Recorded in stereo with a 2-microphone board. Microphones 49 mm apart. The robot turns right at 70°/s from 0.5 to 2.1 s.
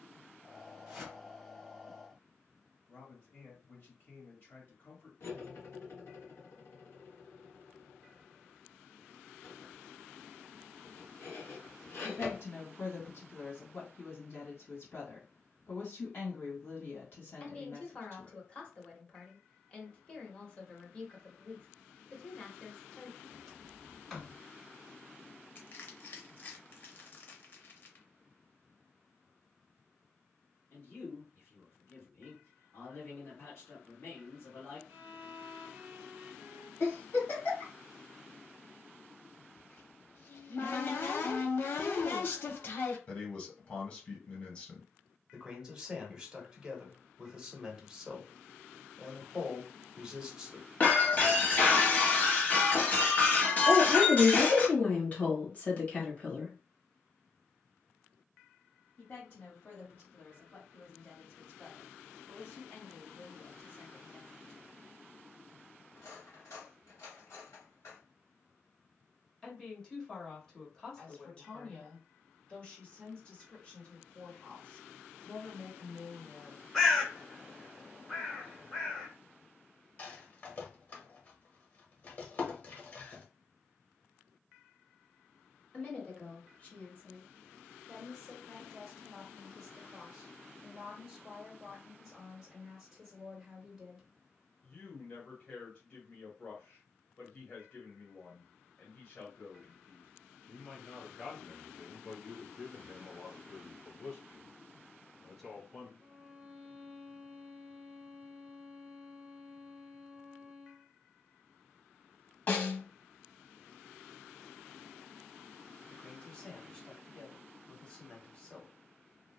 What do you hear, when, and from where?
0.9 s a whoosh: 5° right (ahead or behind), 1.5 m; by 1.2 s 10° left (ahead or behind), 1.5 m
2.9 s a man speaking: 45° left (ahead or behind), 1.2 m
5.2 s cutlery clinking: 65° left (ahead or behind), 1.6 m
12.0 s a woman speaking: 50° left (ahead or behind), 1.9 m
17.4 s a woman speaking: 25° left (ahead or behind), 0.9 m
23.2 s a sliding door: 5° left (ahead or behind), 1.2 m
25.6 s crushing: 40° left (ahead or behind), 0.6 m
30.7 s a man speaking: 50° left (ahead or behind), 1.9 m
34.9 s a violin: 35° right (ahead or behind), 0.8 m
36.8 s a giggle: 55° left (ahead or behind), 1.8 m
39.6 s a cupboard door: 50° left (ahead or behind), 0.5 m
43.1 s a man speaking: 25° left (ahead or behind), 1.2 m
45.3 s a man speaking: 15° right (ahead or behind), 0.9 m
50.8 s breaking glass: 40° left (ahead or behind), 0.8 m
53.7 s a woman speaking: 30° left (ahead or behind), 1.6 m
59.0 s a woman speaking: 40° left (ahead or behind), 1.3 m
66.0 s cutlery clinking: 75° left (ahead or behind), 2.0 m
69.4 s a woman speaking: 15° left (ahead or behind), 1.1 m
71.0 s a woman speaking: 25° left (ahead or behind), 1.2 m
76.7 s a bird: 10° left (ahead or behind), 1.0 m
80.0 s a rattle: 35° left (ahead or behind), 0.8 m
85.7 s a woman speaking: 30° left (ahead or behind), 1.2 m
87.9 s a woman speaking: 5° right (ahead or behind), 1.3 m
94.6 s a man speaking: 30° left (ahead or behind), 1.1 m
100.5 s a man speaking: 15° left (ahead or behind), 1.1 m
106.0 s a violin: 10° right (ahead or behind), 1.0 m
112.5 s a snare drum: 40° left (ahead or behind), 0.6 m
115.9 s a man speaking: 20° left (ahead or behind), 1.3 m